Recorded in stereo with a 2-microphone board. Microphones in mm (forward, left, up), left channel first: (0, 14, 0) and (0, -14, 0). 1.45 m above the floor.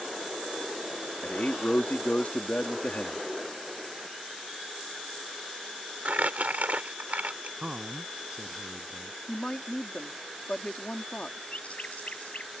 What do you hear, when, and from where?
1.2 s a man speaking: 60° left (ahead or behind)
6.0 s crumpling: 65° right (ahead or behind)
7.6 s a man speaking: 30° right (ahead or behind)
9.3 s a woman speaking: 50° left (ahead or behind)
11.5 s a bird: 55° left (ahead or behind)